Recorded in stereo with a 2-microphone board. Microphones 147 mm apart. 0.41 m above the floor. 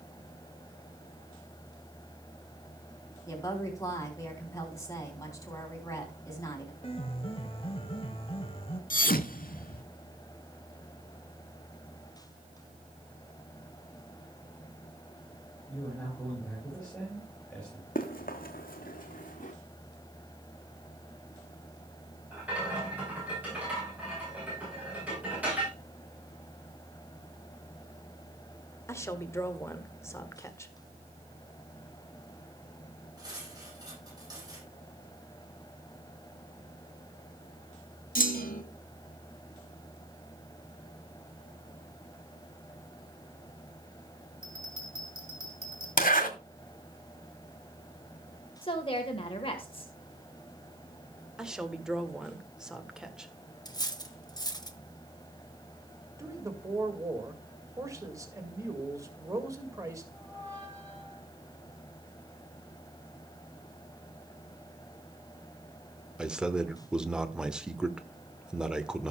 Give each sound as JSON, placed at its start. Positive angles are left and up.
{"t": 3.3, "sound": "a woman speaking", "side_deg": 20, "distance_m": 3.5}
{"t": 6.8, "sound": "a piano", "side_deg": 40, "distance_m": 1.1}
{"t": 8.9, "sound": "a thud", "side_deg": 75, "distance_m": 0.8}
{"t": 15.7, "sound": "a man speaking", "side_deg": 10, "distance_m": 6.5}
{"t": 17.9, "sound": "running footsteps", "side_deg": 70, "distance_m": 1.5}
{"t": 22.3, "sound": "a rattle", "side_deg": -10, "distance_m": 7.0}
{"t": 28.9, "sound": "a woman speaking", "side_deg": 15, "distance_m": 1.1}
{"t": 33.2, "sound": "cutlery clinking", "side_deg": -25, "distance_m": 10.0}
{"t": 38.1, "sound": "a clunk", "side_deg": 70, "distance_m": 1.5}
{"t": 44.4, "sound": "a bell", "side_deg": 15, "distance_m": 4.5}
{"t": 46.0, "sound": "a zipper", "side_deg": 65, "distance_m": 1.7}
{"t": 48.6, "sound": "a woman speaking", "side_deg": 35, "distance_m": 1.7}
{"t": 51.4, "sound": "a woman speaking", "side_deg": -5, "distance_m": 1.3}
{"t": 53.6, "sound": "cutlery clinking", "side_deg": 25, "distance_m": 1.0}
{"t": 56.2, "sound": "a man speaking", "side_deg": -20, "distance_m": 2.0}
{"t": 60.1, "sound": "a squeak", "side_deg": -25, "distance_m": 7.5}
{"t": 66.2, "sound": "a man speaking", "side_deg": -5, "distance_m": 0.8}